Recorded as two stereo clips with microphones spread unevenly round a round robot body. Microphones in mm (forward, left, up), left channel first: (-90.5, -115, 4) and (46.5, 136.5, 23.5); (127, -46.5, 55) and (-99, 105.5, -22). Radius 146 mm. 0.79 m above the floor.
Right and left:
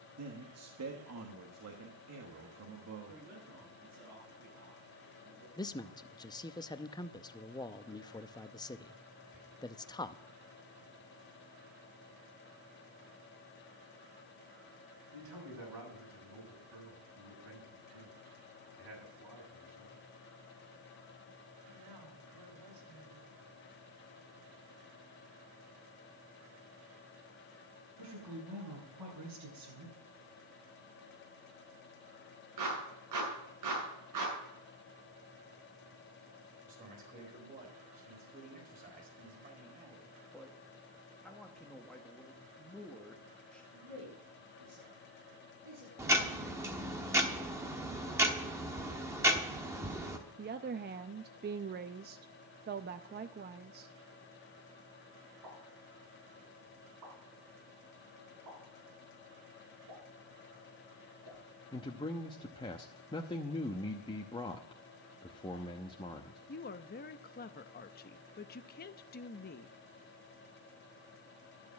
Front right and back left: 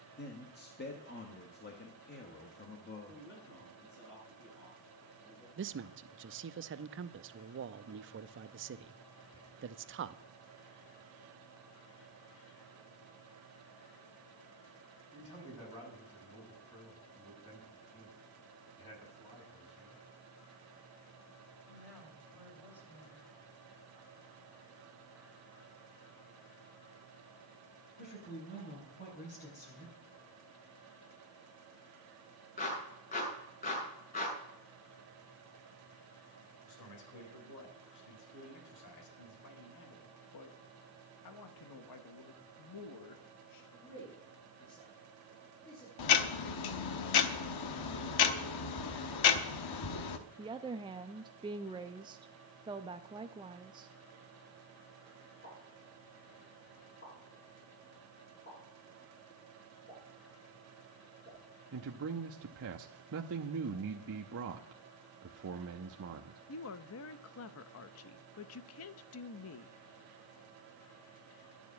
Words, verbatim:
then sped onwards like an arrow from a bow. This mountain Josephus had encompassed with a wall when he fortified the city, that its top You tell me that rather than to move uphill, you would venture too. You had to fly first, right? Yeah, but it was scary. Perfectly well, quite rested, sir. The stomach's clean for blood, excluding exercise, and is mighty added. But I want to know why the word moor. Wait, he said. This is The other hand, being raised, fell back likewise. And to bring this to pass, nothing new need be brought before men's minds. You are very clever, Archie, but you can't do me.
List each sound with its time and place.
0.2 s a man speaking: 30° left, 1.5 m
3.1 s a man speaking: 15° left, 8.5 m
5.6 s a man speaking: 170° left, 0.6 m
9.3 s whispering: 45° left, 6 m
15.1 s a man speaking: 40° left, 6.5 m
21.7 s a woman speaking: 55° left, 4.5 m
28.0 s a woman speaking: 25° left, 7.5 m
32.6 s a clap: 30° left, 8.5 m
36.7 s a man speaking: 5° right, 4.5 m
40.3 s a man speaking: 35° right, 1.1 m
43.7 s a man speaking: 45° left, 7 m
46.0 s ticking: 20° right, 1.1 m
50.4 s a woman speaking: 105° left, 0.5 m
55.4 s a pop: 25° left, 8.5 m
61.7 s a man speaking: 170° left, 0.8 m
66.5 s a woman speaking: 75° right, 0.6 m